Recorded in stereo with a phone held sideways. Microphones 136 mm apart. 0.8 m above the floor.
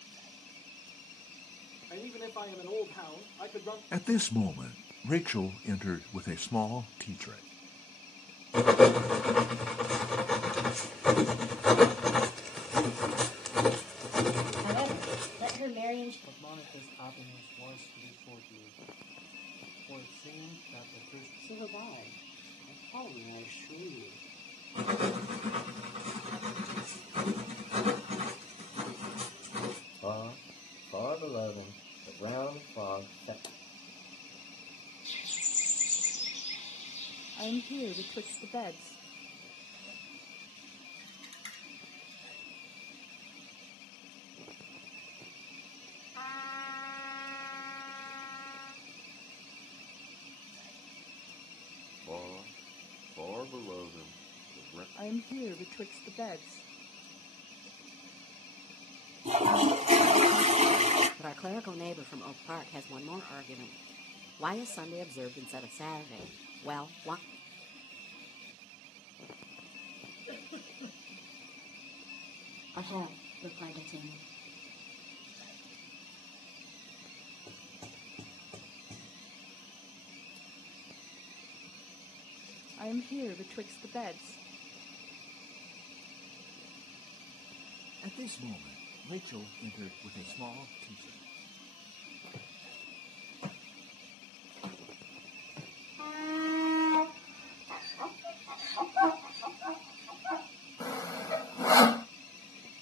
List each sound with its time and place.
1.9 s a man speaking: 25° left (ahead or behind), 1.6 m
3.9 s a man speaking: 15° left (ahead or behind), 0.6 m
8.5 s writing: centre (ahead or behind), 1.7 m
14.6 s a woman speaking: 70° right (ahead or behind), 3.5 m
16.3 s a man speaking: 40° left (ahead or behind), 1.5 m
21.4 s a woman speaking: 70° left (ahead or behind), 1.4 m
24.8 s writing: 50° right (ahead or behind), 5 m
30.0 s a man speaking: 50° left (ahead or behind), 1.6 m
33.4 s a drawer: 35° left (ahead or behind), 0.7 m
35.0 s a bird: 65° left (ahead or behind), 1.4 m
37.4 s a woman speaking: 30° left (ahead or behind), 0.5 m
41.0 s a rattle: 55° right (ahead or behind), 5.5 m
46.1 s a trumpet: 30° left (ahead or behind), 1.1 m
52.1 s a man speaking: 5° right (ahead or behind), 1.2 m
55.0 s a woman speaking: 20° left (ahead or behind), 0.5 m
59.2 s a toilet flushing: 60° right (ahead or behind), 1.2 m
61.2 s a woman speaking: 5° right (ahead or behind), 0.7 m
66.2 s a thud: 20° right (ahead or behind), 4.5 m
70.3 s a giggle: 60° left (ahead or behind), 1.4 m
72.7 s a woman speaking: 35° right (ahead or behind), 1.9 m
77.5 s knocking: 45° right (ahead or behind), 1.9 m
82.8 s a woman speaking: 5° right (ahead or behind), 0.7 m
88.0 s a man speaking: 35° right (ahead or behind), 1.0 m
92.3 s footsteps: 55° right (ahead or behind), 4.5 m; by 97.0 s 55° left (ahead or behind), 1.4 m
96.0 s a shout: 30° right (ahead or behind), 4 m
100.8 s sawing: 25° left (ahead or behind), 0.7 m